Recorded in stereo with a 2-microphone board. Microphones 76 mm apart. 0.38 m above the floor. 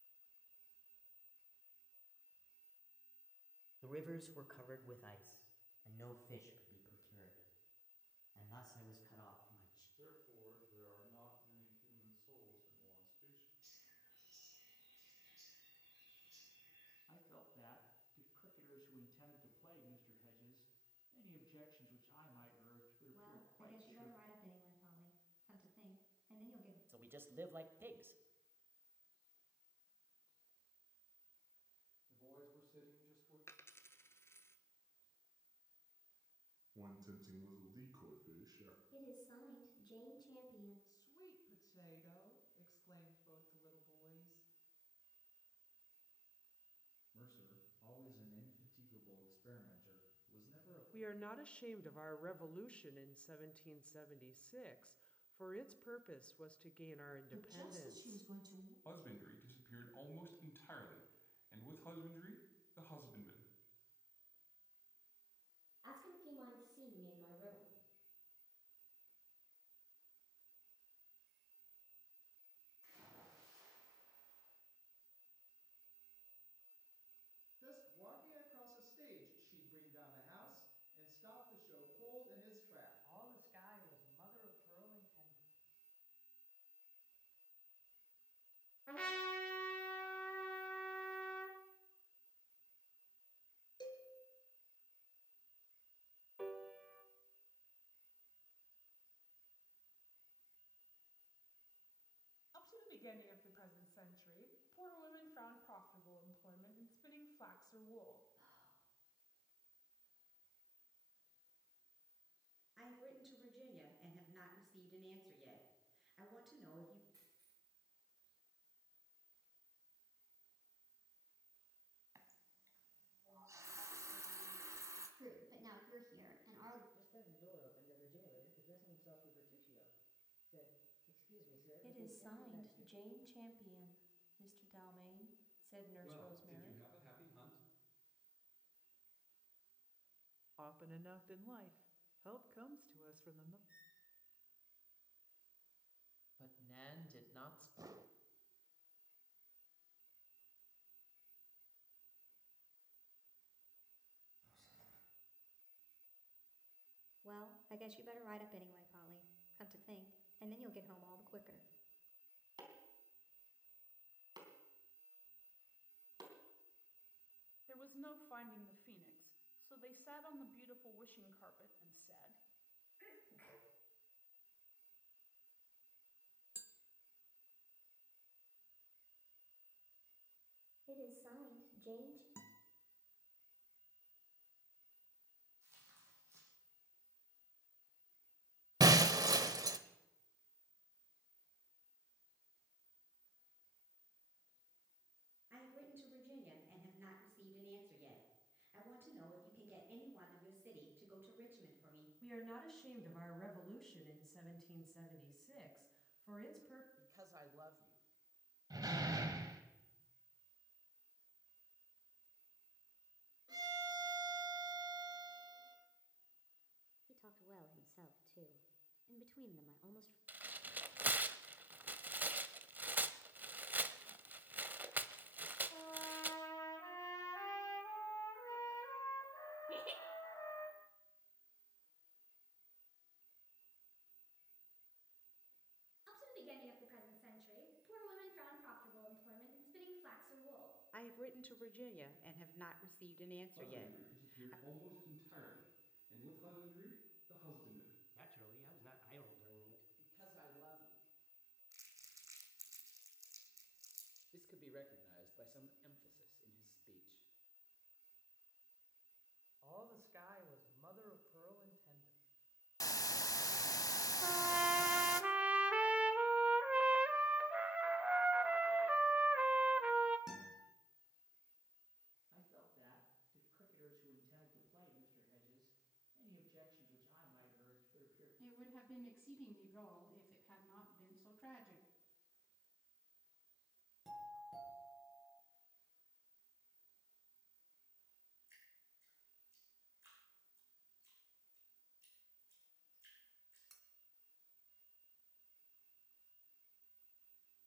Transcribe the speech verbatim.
The rivers were covered with ice, and no fish could be procured, and thus I was cut off from my chief. Therefore, there are not many human souls in one species. I felt that, to cricketers who intended to play Mister Hedges, any objections which I might urge would well, appear quite true. Well, I guess you better write up anyway, Tommy. Come to think, and then you'll get... So we just live like pigs. The boys were sitting just where... One tempting little decoy fish. It is signed Jane Champion. Sweet potato, exclaimed both the little boys. Mercer, always an indefatigable experimenter, was never a... We are not ashamed of our revolution in seventeen seventy-six, for its purpose was to gain our independence. But just as she was going to... Husbandry disappeared almost entirely, and with husbandry, the husbandman. Ask him if he minds seeing me in my room. Just walking across the stage, she'd bring down the house and stop the show cold in its tracks. All the sky was mother of pearl and tender. Up to the beginning of the present century, poor women found profitable employment in spinning flax or wool. I have written to Virginia and have not received an answer yet. I want to know if you... True, but now you're here, and our... Just then the door opened and Virginia, addressing himself to Bertuccio, said, "Excuse me, sir." It is signed Jane Champion, Mister Dalmain, said Nurse well, Rosemary. Did you have a happy hunt? Often enough in life, help comes to us from the mo- But Nan did not stop. Well, I guess you better ride up anyway, Polly. Come to think, and then you'll get home all the quicker. There was no finding the phoenix, so they sat on the beautiful wishing carpet and said, "It is signed Jane." I have written to Virginia and have not received an answer yet. I want to know if you can get anyone of your city to go to Richmond for me. We are not ashamed of our revolution in seventeen seventy-six, for its purpose. Because I love you. He talked well himself, too. In between them, I almost... Beginning of the present century, poor women found profitable employment in spinning flax or wool. I have written to Virginia and have not received an answer yet. Disappeared almost entirely, and with husbandry, the husbandman. Naturally, I was not idle during it. Because I love you. This could be recognized by some emphasis in his speech. All the sky was mother of pearl and tender. Who intended to play Mister Hedges, any objections which I might urge would appear. It would have been exceedingly droll if it had not been so tragic.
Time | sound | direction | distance
3.8 | a man speaking | 10° right (ahead or behind) | 1.6 m
10.0 | a man speaking | 75° right (ahead or behind) | 6.5 m
13.6 | a bird | 45° right (ahead or behind) | 9.5 m
17.1 | a man speaking | 75° left (ahead or behind) | 4 m
23.1 | a woman speaking | 15° right (ahead or behind) | 3.5 m
26.9 | a man speaking | 30° right (ahead or behind) | 1.4 m
32.1 | a man speaking | 35° right (ahead or behind) | 9.5 m
33.5 | a dropped coin | 35° left (ahead or behind) | 0.9 m
36.8 | a man speaking | 60° right (ahead or behind) | 4 m
38.9 | a woman speaking | 75° left (ahead or behind) | 6 m
40.9 | a woman speaking | 55° left (ahead or behind) | 4 m
47.1 | a man speaking | 55° left (ahead or behind) | 4.5 m
50.9 | a woman speaking | 15° left (ahead or behind) | 0.8 m
57.3 | a woman speaking | 70° right (ahead or behind) | 4 m
58.9 | a man speaking | 30° left (ahead or behind) | 2.5 m
65.8 | a woman speaking | 65° right (ahead or behind) | 10 m
72.8 | a splash | 40° right (ahead or behind) | 10 m
77.6 | a woman speaking | 50° right (ahead or behind) | 5.5 m
83.0 | a man speaking | 25° right (ahead or behind) | 3.5 m
88.9 | a trumpet | 20° left (ahead or behind) | 4 m
93.8 | a cowbell | 80° left | 2.5 m
96.4 | a piano | centre (ahead or behind) | 1.1 m
102.5 | a woman speaking | 60° left (ahead or behind) | 2 m
108.4 | whispering | 70° right (ahead or behind) | 6 m
112.8 | a woman speaking | 5° right (ahead or behind) | 7 m
117.1 | a dropped coin | 50° right (ahead or behind) | 10 m
122.2 | a running tap | 45° right (ahead or behind) | 1.8 m
125.2 | a woman speaking | 60° right (ahead or behind) | 3 m
126.9 | a man speaking | 65° left (ahead or behind) | 6.5 m
131.8 | a woman speaking | centre (ahead or behind) | 2 m
136.0 | a man speaking | 5° right (ahead or behind) | 8 m
140.6 | a woman speaking | 15° right (ahead or behind) | 0.9 m
143.7 | a squeak | 20° right (ahead or behind) | 5 m
146.4 | a woman speaking | 20° left (ahead or behind) | 2.0 m
147.8 | a whoosh | 55° right (ahead or behind) | 0.9 m
154.4 | whispering | centre (ahead or behind) | 7.5 m
157.2 | a woman speaking | 10° right (ahead or behind) | 1.3 m
162.6 | chopping | 70° right (ahead or behind) | 3.5 m
167.7 | a woman speaking | 25° left (ahead or behind) | 1.5 m
173.0 | a sneeze | 30° left (ahead or behind) | 5.5 m
176.6 | tapping | 30° right (ahead or behind) | 1.1 m
180.9 | a woman speaking | 30° right (ahead or behind) | 1.8 m
182.4 | a guitar | 35° left (ahead or behind) | 1.4 m
185.6 | tearing paper | 35° right (ahead or behind) | 6 m
188.8 | breaking glass | 55° right (ahead or behind) | 0.8 m
195.5 | a woman speaking | 30° right (ahead or behind) | 8 m
202.2 | a woman speaking | 5° left (ahead or behind) | 3 m
207.0 | a woman speaking | 50° right (ahead or behind) | 1.6 m
208.7 | a door slam | 60° right (ahead or behind) | 1.8 m
213.5 | a violin | 65° right (ahead or behind) | 7.5 m
217.1 | a woman speaking | 15° left (ahead or behind) | 0.8 m
220.3 | tearing paper | 25° right (ahead or behind) | 0.7 m
225.7 | a trumpet | 50° left (ahead or behind) | 2.5 m
229.7 | laughter | 20° right (ahead or behind) | 1.1 m
236.1 | a woman speaking | 5° right (ahead or behind) | 7 m
240.9 | a woman speaking | 20° left (ahead or behind) | 1.1 m
243.6 | a man speaking | 65° right (ahead or behind) | 5.5 m
248.2 | a man speaking | 15° left (ahead or behind) | 3 m
250.0 | a woman speaking | 45° right (ahead or behind) | 8.5 m
251.7 | crumpling | 45° right (ahead or behind) | 3 m
254.3 | a man speaking | 10° left (ahead or behind) | 1.2 m
259.6 | a man speaking | 35° right (ahead or behind) | 1.9 m
262.8 | a hiss | 55° left (ahead or behind) | 0.6 m
264.2 | a trumpet | 15° right (ahead or behind) | 0.9 m
270.3 | a guitar | 10° right (ahead or behind) | 5.5 m
272.3 | a man speaking | 65° right (ahead or behind) | 7 m
278.4 | a woman speaking | 25° left (ahead or behind) | 3.5 m
284.1 | a doorbell | 5° right (ahead or behind) | 7 m
288.5 | dripping | 40° right (ahead or behind) | 6.5 m
293.7 | cutlery clinking | 5° left (ahead or behind) | 2.5 m